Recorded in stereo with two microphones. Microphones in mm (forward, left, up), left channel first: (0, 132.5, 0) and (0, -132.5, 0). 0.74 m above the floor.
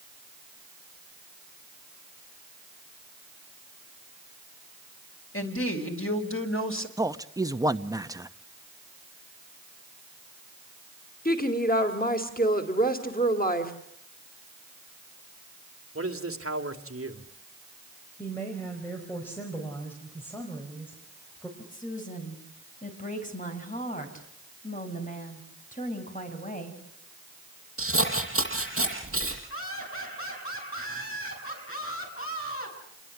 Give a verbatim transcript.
Indeed, you'll do no thought is one matter. She can eat out of my skillet the rest of her life. What is this cow worth to you? He may have therefore symbolized the sun rays. Susan, it breaks my heart, moaned the man, turning quite away.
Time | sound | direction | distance
5.3 | a woman speaking | 55° left (ahead or behind) | 4 m
7.0 | a man speaking | 15° right (ahead or behind) | 1.0 m
11.2 | a woman speaking | 35° left (ahead or behind) | 2.5 m
15.9 | a man speaking | 55° right (ahead or behind) | 2.5 m
18.2 | a woman speaking | 10° left (ahead or behind) | 4.5 m
21.6 | a woman speaking | 30° left (ahead or behind) | 5 m
27.8 | scissors | 55° right (ahead or behind) | 9 m
29.5 | laughter | 55° left (ahead or behind) | 8 m